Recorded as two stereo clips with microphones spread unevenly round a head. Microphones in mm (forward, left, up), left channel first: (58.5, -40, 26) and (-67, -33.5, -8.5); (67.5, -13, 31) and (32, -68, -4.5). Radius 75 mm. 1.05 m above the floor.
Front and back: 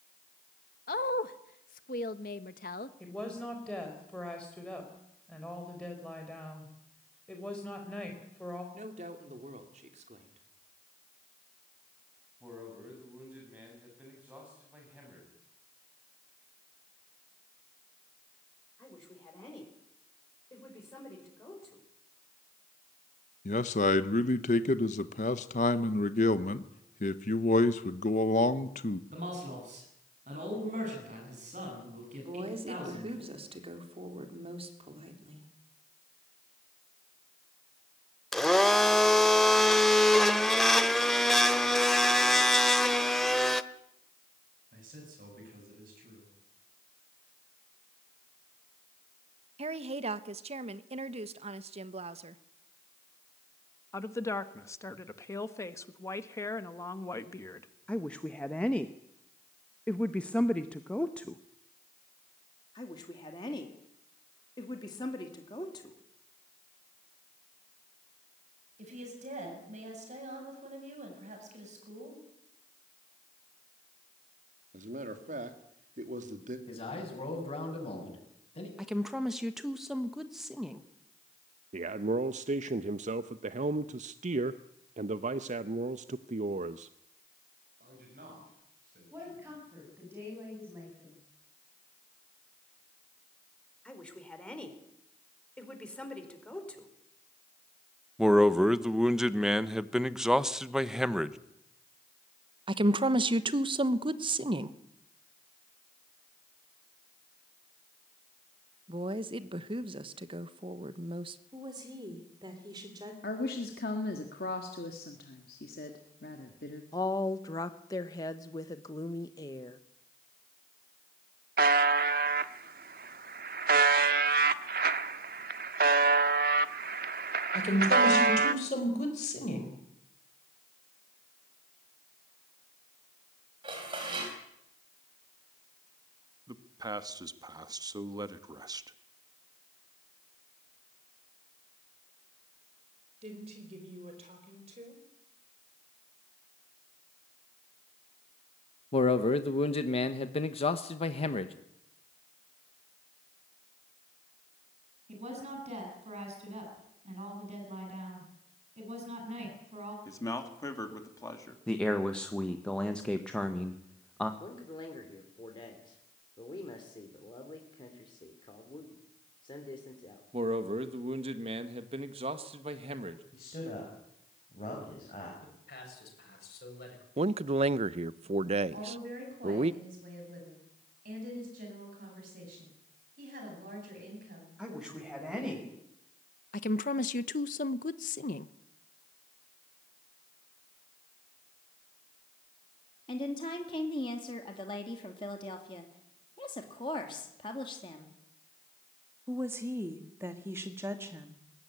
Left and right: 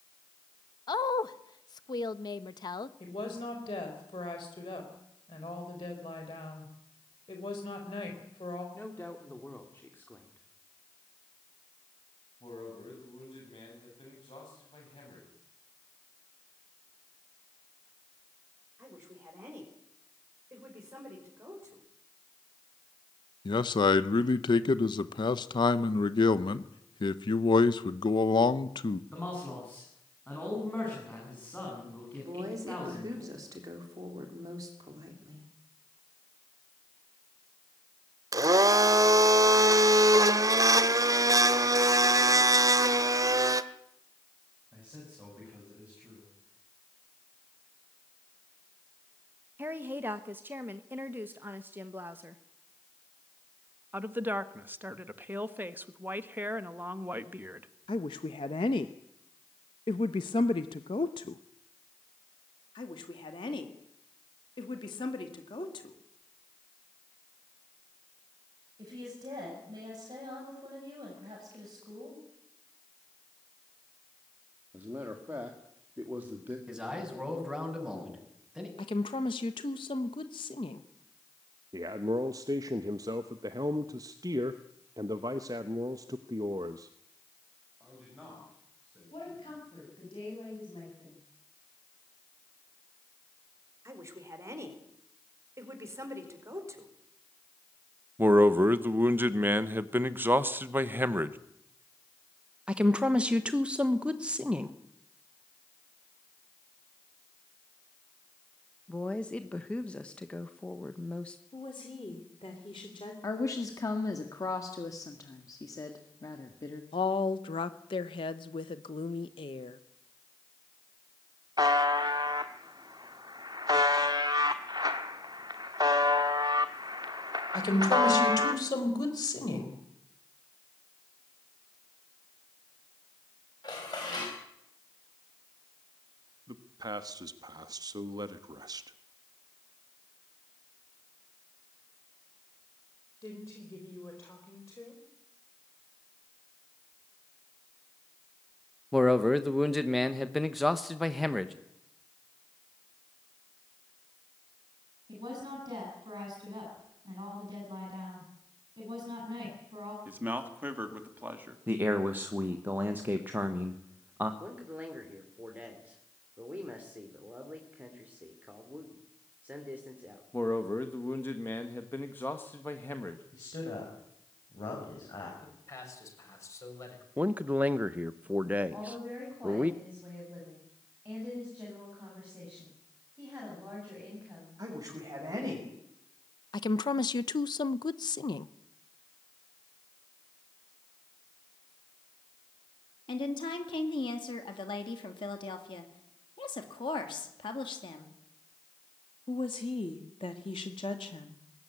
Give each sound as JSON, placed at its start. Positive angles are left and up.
{"t": 0.9, "sound": "a woman speaking", "azimuth_deg": 30, "distance_m": 1.1}
{"t": 3.0, "sound": "a woman speaking", "azimuth_deg": 80, "distance_m": 4.0}
{"t": 8.7, "sound": "a woman speaking", "azimuth_deg": 135, "distance_m": 2.5}
{"t": 12.4, "sound": "a man speaking", "azimuth_deg": 95, "distance_m": 7.5}
{"t": 18.8, "sound": "a woman speaking", "azimuth_deg": -75, "distance_m": 5.0}
{"t": 23.4, "sound": "a man speaking", "azimuth_deg": 40, "distance_m": 0.9}
{"t": 29.1, "sound": "a man speaking", "azimuth_deg": 135, "distance_m": 9.0}
{"t": 32.2, "sound": "a woman speaking", "azimuth_deg": -150, "distance_m": 3.5}
{"t": 38.3, "sound": "a blender", "azimuth_deg": -75, "distance_m": 1.0}
{"t": 44.7, "sound": "a man speaking", "azimuth_deg": 160, "distance_m": 8.5}
{"t": 49.6, "sound": "a woman speaking", "azimuth_deg": -170, "distance_m": 1.1}
{"t": 53.9, "sound": "a woman speaking", "azimuth_deg": -75, "distance_m": 1.5}
{"t": 57.9, "sound": "a woman speaking", "azimuth_deg": 80, "distance_m": 0.7}
{"t": 62.8, "sound": "a woman speaking", "azimuth_deg": 65, "distance_m": 2.0}
{"t": 68.8, "sound": "a woman speaking", "azimuth_deg": -160, "distance_m": 8.0}
{"t": 74.7, "sound": "a man speaking", "azimuth_deg": 175, "distance_m": 2.5}
{"t": 76.7, "sound": "a man speaking", "azimuth_deg": -45, "distance_m": 6.0}
{"t": 78.8, "sound": "a woman speaking", "azimuth_deg": 95, "distance_m": 1.3}
{"t": 81.7, "sound": "a man speaking", "azimuth_deg": -160, "distance_m": 0.7}
{"t": 87.8, "sound": "a man speaking", "azimuth_deg": 155, "distance_m": 8.0}
{"t": 89.1, "sound": "a woman speaking", "azimuth_deg": 100, "distance_m": 8.5}
{"t": 93.8, "sound": "a woman speaking", "azimuth_deg": -85, "distance_m": 4.5}
{"t": 98.2, "sound": "a man speaking", "azimuth_deg": -110, "distance_m": 1.1}
{"t": 102.7, "sound": "a woman speaking", "azimuth_deg": -170, "distance_m": 1.1}
{"t": 108.9, "sound": "a woman speaking", "azimuth_deg": 155, "distance_m": 1.1}
{"t": 111.5, "sound": "a woman speaking", "azimuth_deg": 115, "distance_m": 3.0}
{"t": 113.2, "sound": "a woman speaking", "azimuth_deg": 25, "distance_m": 1.8}
{"t": 116.9, "sound": "a woman speaking", "azimuth_deg": 70, "distance_m": 1.1}
{"t": 121.6, "sound": "a buzzer", "azimuth_deg": 160, "distance_m": 0.8}
{"t": 127.5, "sound": "a woman speaking", "azimuth_deg": 45, "distance_m": 4.5}
{"t": 133.6, "sound": "dishes clattering", "azimuth_deg": 115, "distance_m": 3.5}
{"t": 136.5, "sound": "a man speaking", "azimuth_deg": -125, "distance_m": 1.2}
{"t": 143.2, "sound": "a woman speaking", "azimuth_deg": 130, "distance_m": 4.5}
{"t": 148.9, "sound": "a man speaking", "azimuth_deg": -50, "distance_m": 1.0}
{"t": 155.1, "sound": "a woman speaking", "azimuth_deg": -150, "distance_m": 8.5}
{"t": 160.1, "sound": "a man speaking", "azimuth_deg": -70, "distance_m": 2.5}
{"t": 161.7, "sound": "a man speaking", "azimuth_deg": -95, "distance_m": 1.5}
{"t": 164.4, "sound": "a man speaking", "azimuth_deg": -55, "distance_m": 3.0}
{"t": 170.3, "sound": "a man speaking", "azimuth_deg": 140, "distance_m": 1.4}
{"t": 173.3, "sound": "a man speaking", "azimuth_deg": 50, "distance_m": 5.5}
{"t": 175.4, "sound": "a man speaking", "azimuth_deg": 20, "distance_m": 7.0}
{"t": 177.2, "sound": "a man speaking", "azimuth_deg": -175, "distance_m": 0.6}
{"t": 178.7, "sound": "a woman speaking", "azimuth_deg": 160, "distance_m": 9.5}
{"t": 184.6, "sound": "a woman speaking", "azimuth_deg": -95, "distance_m": 5.5}
{"t": 186.5, "sound": "a woman speaking", "azimuth_deg": 30, "distance_m": 0.8}
{"t": 193.1, "sound": "a woman speaking", "azimuth_deg": 60, "distance_m": 2.5}
{"t": 199.3, "sound": "a woman speaking", "azimuth_deg": 105, "distance_m": 1.7}